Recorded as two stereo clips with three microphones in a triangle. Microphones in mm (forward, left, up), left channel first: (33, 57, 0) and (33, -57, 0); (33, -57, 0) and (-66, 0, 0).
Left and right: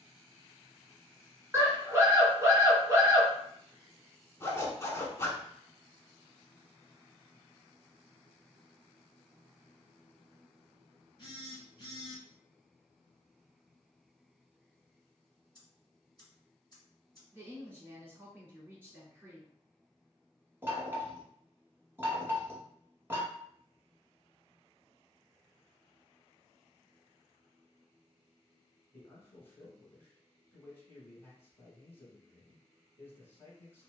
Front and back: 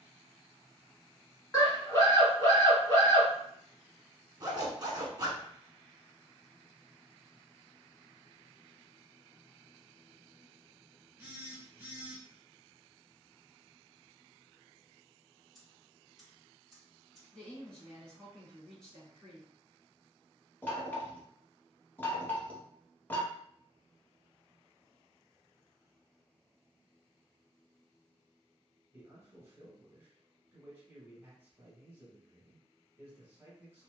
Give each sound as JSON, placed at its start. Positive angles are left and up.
{"t": 1.5, "sound": "a scream", "azimuth_deg": -50, "distance_m": 1.5}
{"t": 4.4, "sound": "a zipper", "azimuth_deg": 135, "distance_m": 0.7}
{"t": 11.2, "sound": "a phone buzzing", "azimuth_deg": 95, "distance_m": 1.9}
{"t": 15.6, "sound": "ticking", "azimuth_deg": 60, "distance_m": 1.8}
{"t": 17.3, "sound": "a woman speaking", "azimuth_deg": -100, "distance_m": 1.3}
{"t": 20.6, "sound": "knocking", "azimuth_deg": -65, "distance_m": 0.8}
{"t": 28.9, "sound": "a man speaking", "azimuth_deg": 125, "distance_m": 1.2}